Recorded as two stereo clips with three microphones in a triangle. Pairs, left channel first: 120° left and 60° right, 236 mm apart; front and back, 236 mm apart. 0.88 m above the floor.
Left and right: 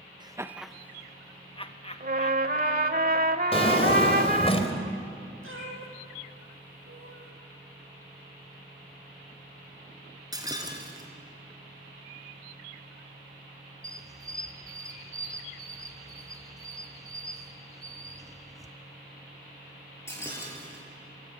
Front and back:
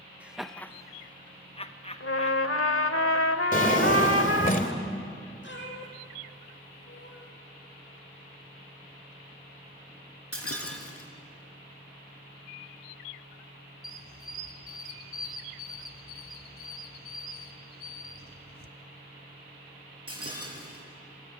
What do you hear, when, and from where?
0.2 s laughter: 105° right, 0.7 m; by 3.0 s 60° left, 2 m
2.0 s a trumpet: 15° right, 1.3 m
3.5 s a drawer: 55° left, 2.5 m
5.4 s a cat meowing: 35° right, 3.5 m
10.3 s breaking glass: 15° left, 3.5 m
13.8 s a squeak: 15° left, 2 m
20.1 s breaking glass: 160° right, 6.5 m